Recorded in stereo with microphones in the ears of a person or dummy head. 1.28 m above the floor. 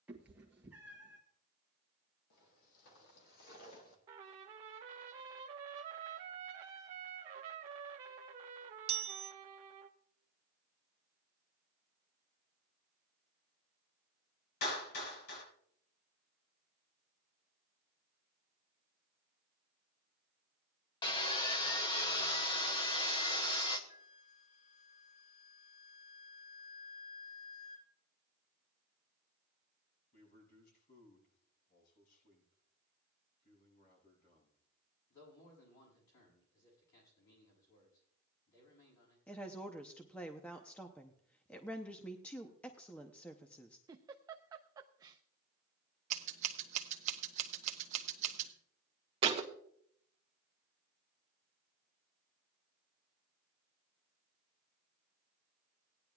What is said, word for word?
We've reduced food, also sleep, feeling rather done. Though more than one had turned, as if to catch the meaning of his words, they remained on it. It has orders to play without stopping. It renders me two excellent services.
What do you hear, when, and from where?
0.1 s a cat meowing: 15° right (ahead or behind), 1.8 m
2.3 s footsteps: 70° left (ahead or behind), 3.5 m; by 4.0 s 45° left (ahead or behind), 2.5 m
4.1 s a trumpet: 20° right (ahead or behind), 0.5 m
8.9 s a chime: 35° right (ahead or behind), 0.8 m
14.6 s a clap: 55° left (ahead or behind), 5.5 m
21.0 s sawing: 25° left (ahead or behind), 1.3 m
23.9 s a flute: 50° left (ahead or behind), 2.5 m
30.1 s a man speaking: 50° left (ahead or behind), 7.5 m
35.1 s a man speaking: 65° left (ahead or behind), 7 m
39.3 s a woman speaking: 5° left (ahead or behind), 0.8 m
43.9 s a giggle: 20° right (ahead or behind), 0.5 m
46.1 s scissors: 45° right (ahead or behind), 1.1 m
49.2 s a thud: 35° right (ahead or behind), 1.1 m